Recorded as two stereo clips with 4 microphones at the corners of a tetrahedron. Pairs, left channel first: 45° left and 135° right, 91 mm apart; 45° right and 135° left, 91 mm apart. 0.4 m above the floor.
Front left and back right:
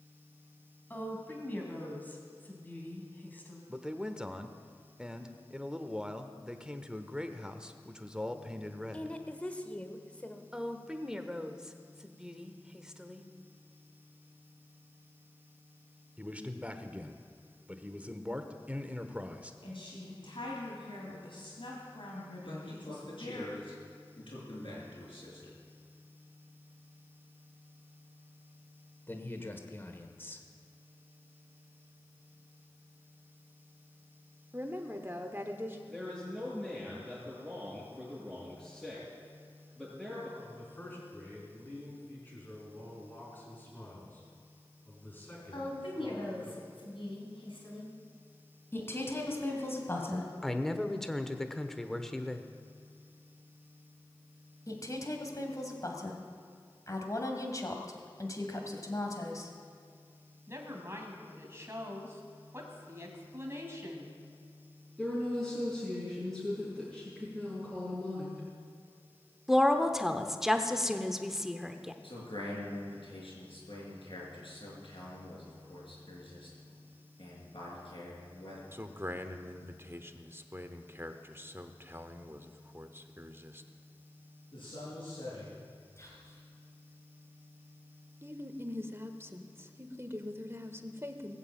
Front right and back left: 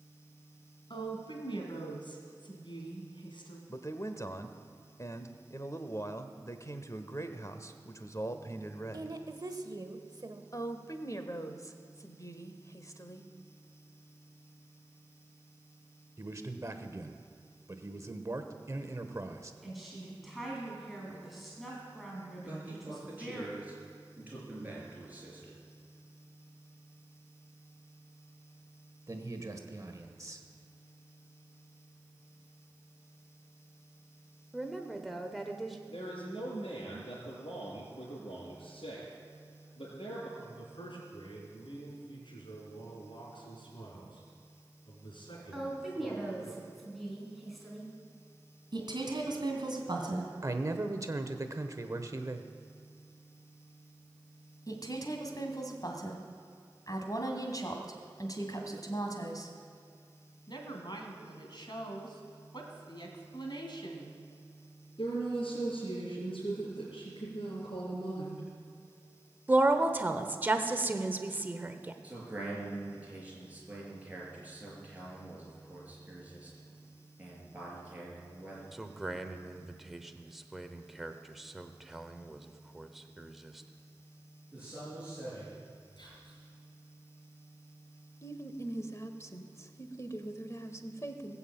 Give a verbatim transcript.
Oh, bring me a rose, said Beauty hastily. But they went on, and in a little while they came to a great house which was all painted red. And is this you? said Oh, bring me a rose, said Beauty hastily. He wished him back again, but he was embarked in an enterprise. And she had tied her hair with a snuff brown ribbon. But he took the chairs and took them back to his sister. Then he addressed the audience. Remember, though, that it is... There is no man that the wrong for the wrong's sake, but there... Of the first grade, the leading features are long locks and smiles. Of the second... Oh, bring me a rose, said Beauty hastily. Heat two tablespoonfuls of butter. I never returned to the country where she lived. Heat two tablespoonfuls of butter. Add one onion chopped and two cups of tomatoes. Never mind what it shows. What's the explanation? There are no associations with it that she could now call to mind. Flora will tell us just as soon as we see her again. So grand an invitation displayed in characters so telling was, of course, irresistible, and body care and weather. So grand an invitation displayed in characters so telling was, of course, irresistible. The sun was setting. Even in his absence, he pleaded with her to have some faith in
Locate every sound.
0.9 s a woman speaking: 25° right, 3 m
3.7 s a man speaking: 60° right, 0.9 m
8.9 s a woman speaking: 115° left, 1.1 m
10.5 s a woman speaking: 55° right, 1.1 m
16.2 s a man speaking: 160° left, 1.0 m
19.6 s a woman speaking: 45° left, 2.5 m
22.4 s a man speaking: 65° left, 6 m
29.1 s a man speaking: 100° left, 1.4 m
34.5 s a woman speaking: 135° right, 0.9 m
35.9 s a man speaking: 40° right, 5 m
40.4 s a man speaking: 25° right, 5 m
45.5 s a woman speaking: 45° left, 4.5 m
48.7 s a woman speaking: 105° left, 3 m
50.4 s a man speaking: 130° left, 0.9 m
54.7 s a woman speaking: 5° right, 2 m
60.5 s a woman speaking: 75° right, 2.5 m
65.0 s a woman speaking: 40° right, 4.5 m
69.5 s a woman speaking: 150° left, 0.8 m
72.0 s a man speaking: 60° left, 5.5 m
78.7 s a man speaking: 140° right, 0.8 m
84.5 s a man speaking: 60° left, 7 m
86.0 s whispering: 10° right, 5 m
88.2 s a woman speaking: 85° right, 1.1 m